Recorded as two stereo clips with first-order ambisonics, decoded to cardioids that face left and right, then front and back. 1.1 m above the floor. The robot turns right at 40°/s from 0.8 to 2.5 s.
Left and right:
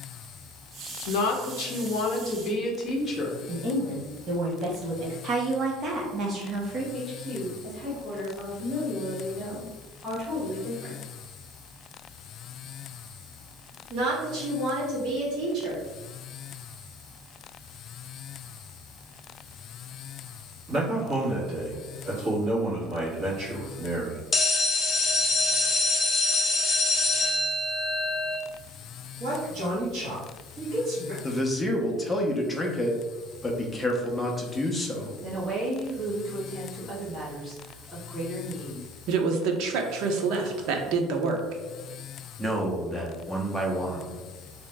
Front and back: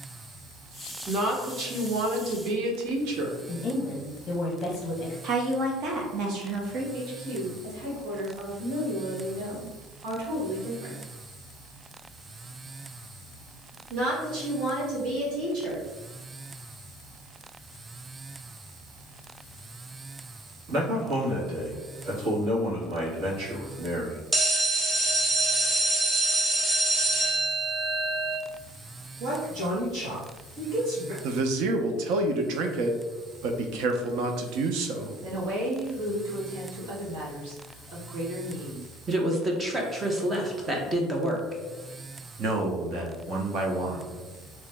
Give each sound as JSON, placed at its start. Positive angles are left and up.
{"t": 1.1, "sound": "a woman speaking", "azimuth_deg": 100, "distance_m": 0.9}
{"t": 3.5, "sound": "a woman speaking", "azimuth_deg": -60, "distance_m": 0.9}
{"t": 5.2, "sound": "a woman speaking", "azimuth_deg": -145, "distance_m": 0.8}
{"t": 6.9, "sound": "a woman speaking", "azimuth_deg": 175, "distance_m": 1.5}
{"t": 13.9, "sound": "a woman speaking", "azimuth_deg": -135, "distance_m": 1.8}
{"t": 20.7, "sound": "a man speaking", "azimuth_deg": -145, "distance_m": 1.9}
{"t": 24.3, "sound": "a bell", "azimuth_deg": 130, "distance_m": 0.6}
{"t": 29.2, "sound": "a man speaking", "azimuth_deg": -145, "distance_m": 1.6}
{"t": 31.2, "sound": "a man speaking", "azimuth_deg": 170, "distance_m": 0.6}
{"t": 35.2, "sound": "a woman speaking", "azimuth_deg": -165, "distance_m": 1.6}
{"t": 39.1, "sound": "a woman speaking", "azimuth_deg": -105, "distance_m": 0.6}
{"t": 42.4, "sound": "a man speaking", "azimuth_deg": 180, "distance_m": 0.9}